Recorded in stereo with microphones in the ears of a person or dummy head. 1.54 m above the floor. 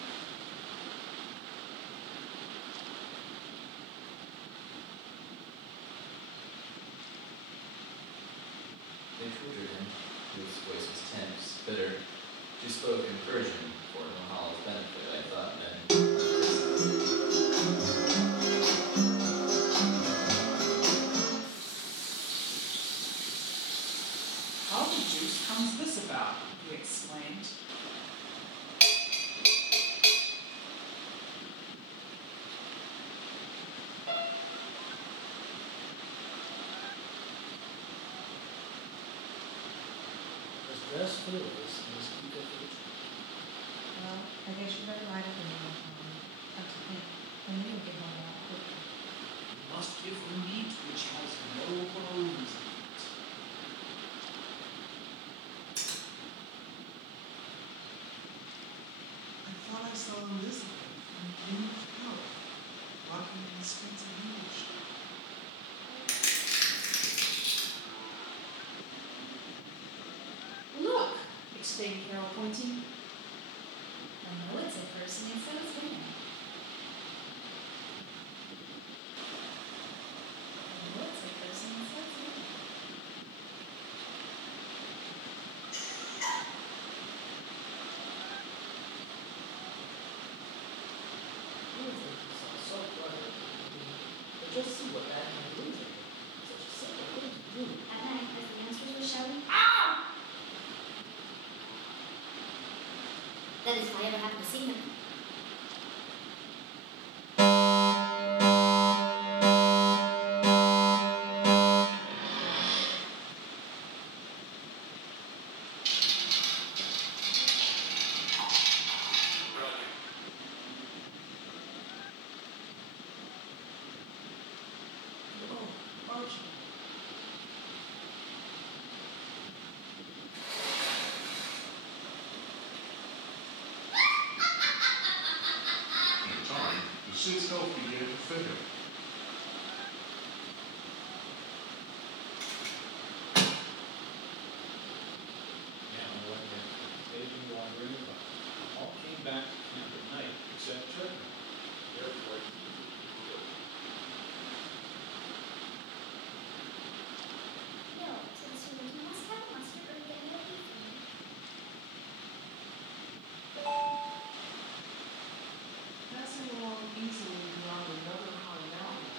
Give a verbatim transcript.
They tortured him, whose voice was tense, bitter. She spoke in Persian for Mahal's benefit, I thought then. How the deuce comes this about? He exclaimed. Best for us is keep up with it. Well, I guess you better write it in your phone. That's the thing. And you can get one out quickly. You must give her meat which has no bones in it. I thought I saw Elizabeth from King of Power walking in the streets of English. Exclaimed Carol, pointing. I know it's a person, it says him. I know it's a person, it says him. Losing sounds so clever. But just see what that can do to me. Such a simple thing to do. At night, as the youngsters were shouting, ah! That is if I ever happen to see him. Oh, Archie. Six health began to fail. Now, one day, they'd been wandering about. All came back to camp at night, except Turner. Therefore, he No, to the student, you must have a mustard or get no beef from me. Passing along easily beyond another high mountain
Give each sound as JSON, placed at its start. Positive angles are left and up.
{"t": 9.2, "sound": "a man speaking", "side_deg": -25, "distance_m": 1.2}
{"t": 15.9, "sound": "a guitar", "side_deg": 0, "distance_m": 0.6}
{"t": 21.4, "sound": "a running tap", "side_deg": -35, "distance_m": 1.0}
{"t": 24.6, "sound": "a woman speaking", "side_deg": -10, "distance_m": 1.1}
{"t": 28.8, "sound": "a bell", "side_deg": 5, "distance_m": 0.7}
{"t": 34.1, "sound": "a piano", "side_deg": -45, "distance_m": 1.0}
{"t": 40.6, "sound": "a man speaking", "side_deg": 20, "distance_m": 0.5}
{"t": 44.0, "sound": "a woman speaking", "side_deg": -15, "distance_m": 1.1}
{"t": 49.5, "sound": "a man speaking", "side_deg": -40, "distance_m": 0.8}
{"t": 55.8, "sound": "a finger snap", "side_deg": -65, "distance_m": 1.6}
{"t": 59.4, "sound": "a woman speaking", "side_deg": -75, "distance_m": 0.6}
{"t": 66.1, "sound": "a crack", "side_deg": 65, "distance_m": 0.5}
{"t": 70.7, "sound": "a woman speaking", "side_deg": -5, "distance_m": 1.1}
{"t": 74.2, "sound": "a woman speaking", "side_deg": -70, "distance_m": 1.6}
{"t": 80.7, "sound": "a woman speaking", "side_deg": -80, "distance_m": 1.2}
{"t": 85.7, "sound": "breathing", "side_deg": 50, "distance_m": 0.6}
{"t": 91.7, "sound": "a man speaking", "side_deg": 40, "distance_m": 0.6}
{"t": 97.9, "sound": "a woman speaking", "side_deg": 70, "distance_m": 0.7}
{"t": 99.5, "sound": "a shout", "side_deg": -75, "distance_m": 0.8}
{"t": 103.7, "sound": "a woman speaking", "side_deg": -15, "distance_m": 0.7}
{"t": 107.4, "sound": "a fire alarm", "side_deg": -30, "distance_m": 1.2}
{"t": 111.9, "sound": "a cupboard door", "side_deg": -35, "distance_m": 0.6}
{"t": 115.8, "sound": "dripping", "side_deg": -55, "distance_m": 0.7}
{"t": 119.5, "sound": "a man speaking", "side_deg": -55, "distance_m": 1.5}
{"t": 125.3, "sound": "a woman speaking", "side_deg": -50, "distance_m": 0.9}
{"t": 130.3, "sound": "a sliding door", "side_deg": 5, "distance_m": 0.6}
{"t": 133.9, "sound": "a giggle", "side_deg": -80, "distance_m": 1.2}
{"t": 136.2, "sound": "a man speaking", "side_deg": -10, "distance_m": 1.0}
{"t": 142.4, "sound": "a rattle", "side_deg": -20, "distance_m": 0.7}
{"t": 145.9, "sound": "a man speaking", "side_deg": -65, "distance_m": 1.0}
{"t": 151.9, "sound": "a man speaking", "side_deg": -20, "distance_m": 0.7}
{"t": 157.9, "sound": "a woman speaking", "side_deg": -75, "distance_m": 1.0}
{"t": 163.6, "sound": "a ringtone", "side_deg": 60, "distance_m": 0.9}
{"t": 166.1, "sound": "a woman speaking", "side_deg": -5, "distance_m": 1.2}